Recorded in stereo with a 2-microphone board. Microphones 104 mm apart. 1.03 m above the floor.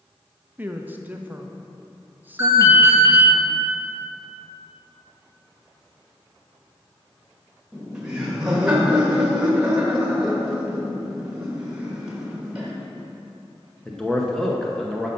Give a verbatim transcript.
Spirits differ. Some yield to The dwarfed oak on the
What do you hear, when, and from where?
0.6 s a woman speaking: 20° right (ahead or behind), 0.6 m
2.4 s an alarm: 30° right (ahead or behind), 2.5 m
7.7 s laughter: 10° right (ahead or behind), 1.8 m
13.8 s a man speaking: 5° left (ahead or behind), 0.7 m